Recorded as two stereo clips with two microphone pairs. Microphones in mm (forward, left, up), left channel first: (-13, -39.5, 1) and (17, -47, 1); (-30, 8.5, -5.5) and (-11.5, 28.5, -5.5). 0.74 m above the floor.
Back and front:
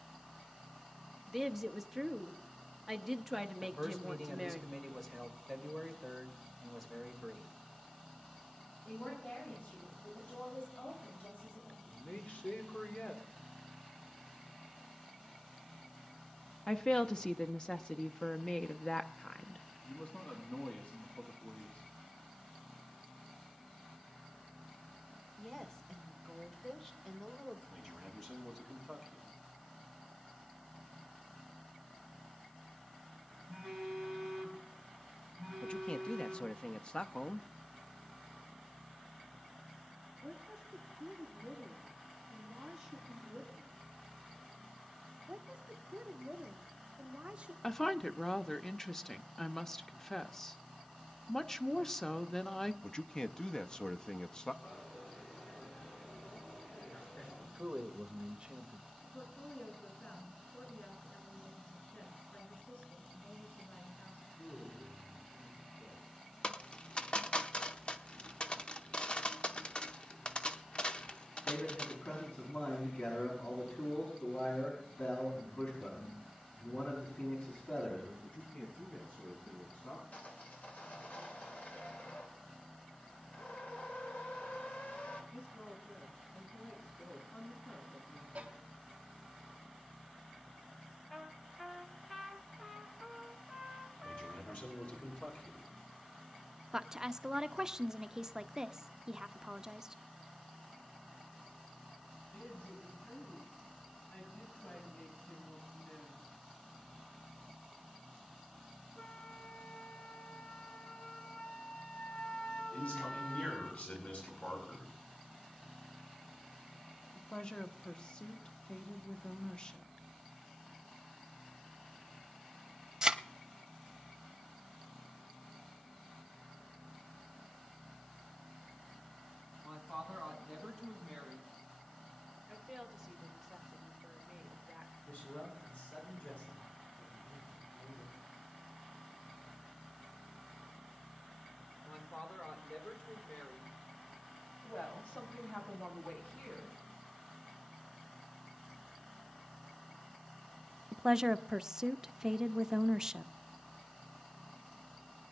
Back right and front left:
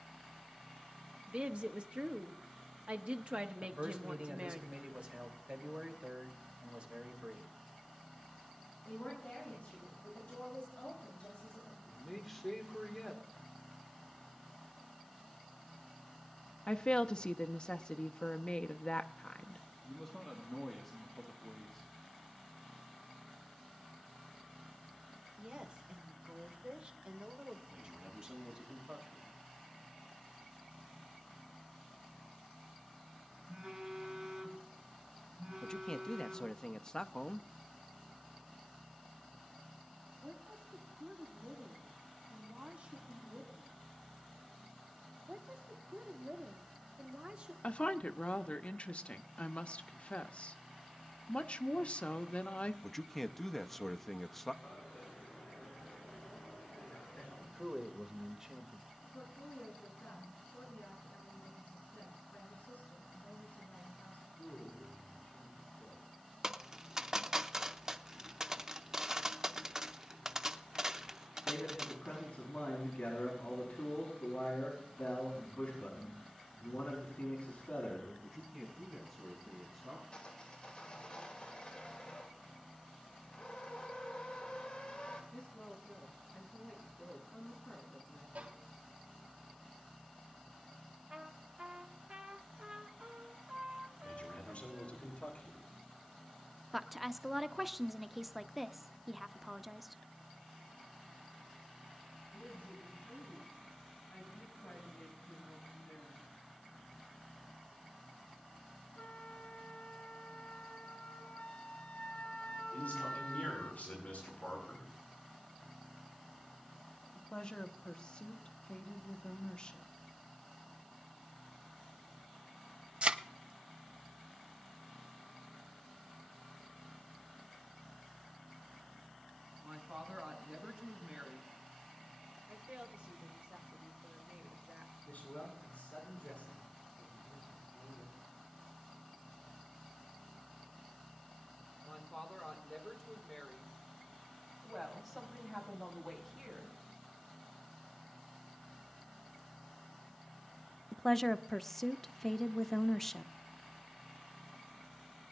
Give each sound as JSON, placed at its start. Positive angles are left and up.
{"t": 1.3, "sound": "a woman speaking", "azimuth_deg": 70, "distance_m": 0.9}
{"t": 3.6, "sound": "a man speaking", "azimuth_deg": 90, "distance_m": 2.5}
{"t": 8.8, "sound": "a woman speaking", "azimuth_deg": 175, "distance_m": 5.0}
{"t": 11.9, "sound": "a man speaking", "azimuth_deg": 135, "distance_m": 2.5}
{"t": 16.7, "sound": "a woman speaking", "azimuth_deg": -150, "distance_m": 0.5}
{"t": 19.8, "sound": "a man speaking", "azimuth_deg": 145, "distance_m": 1.8}
{"t": 25.4, "sound": "a woman speaking", "azimuth_deg": 95, "distance_m": 2.0}
{"t": 27.7, "sound": "a man speaking", "azimuth_deg": 95, "distance_m": 4.5}
{"t": 33.5, "sound": "a phone buzzing", "azimuth_deg": 100, "distance_m": 6.5}
{"t": 35.6, "sound": "a man speaking", "azimuth_deg": 180, "distance_m": 0.5}
{"t": 40.2, "sound": "a woman speaking", "azimuth_deg": 80, "distance_m": 5.5}
{"t": 45.3, "sound": "a woman speaking", "azimuth_deg": 30, "distance_m": 1.2}
{"t": 47.6, "sound": "a woman speaking", "azimuth_deg": -120, "distance_m": 0.7}
{"t": 52.8, "sound": "a man speaking", "azimuth_deg": 150, "distance_m": 0.6}
{"t": 54.6, "sound": "a dropped coin", "azimuth_deg": 175, "distance_m": 10.0}
{"t": 57.5, "sound": "a man speaking", "azimuth_deg": -10, "distance_m": 1.1}
{"t": 59.0, "sound": "a woman speaking", "azimuth_deg": -155, "distance_m": 8.5}
{"t": 64.3, "sound": "a man speaking", "azimuth_deg": 180, "distance_m": 6.0}
{"t": 66.4, "sound": "a dropped coin", "azimuth_deg": 115, "distance_m": 0.7}
{"t": 71.5, "sound": "a man speaking", "azimuth_deg": 175, "distance_m": 5.0}
{"t": 78.2, "sound": "a man speaking", "azimuth_deg": 130, "distance_m": 7.0}
{"t": 80.1, "sound": "sawing", "azimuth_deg": 165, "distance_m": 3.0}
{"t": 85.3, "sound": "a woman speaking", "azimuth_deg": 160, "distance_m": 7.0}
{"t": 88.3, "sound": "a violin", "azimuth_deg": 35, "distance_m": 3.5}
{"t": 91.1, "sound": "a trumpet", "azimuth_deg": 95, "distance_m": 1.8}
{"t": 94.0, "sound": "a man speaking", "azimuth_deg": 180, "distance_m": 3.5}
{"t": 96.7, "sound": "a woman speaking", "azimuth_deg": -35, "distance_m": 0.6}
{"t": 102.2, "sound": "a woman speaking", "azimuth_deg": -160, "distance_m": 5.5}
{"t": 109.0, "sound": "a flute", "azimuth_deg": -155, "distance_m": 1.3}
{"t": 112.7, "sound": "a man speaking", "azimuth_deg": -170, "distance_m": 7.0}
{"t": 117.2, "sound": "a woman speaking", "azimuth_deg": -160, "distance_m": 1.0}
{"t": 123.0, "sound": "a thud", "azimuth_deg": 45, "distance_m": 0.6}
{"t": 129.6, "sound": "a woman speaking", "azimuth_deg": 100, "distance_m": 6.5}
{"t": 132.5, "sound": "a woman speaking", "azimuth_deg": 75, "distance_m": 2.5}
{"t": 135.1, "sound": "a man speaking", "azimuth_deg": -170, "distance_m": 8.0}
{"t": 141.8, "sound": "a woman speaking", "azimuth_deg": 140, "distance_m": 2.5}
{"t": 144.6, "sound": "a woman speaking", "azimuth_deg": 130, "distance_m": 3.5}
{"t": 150.9, "sound": "a woman speaking", "azimuth_deg": -65, "distance_m": 0.5}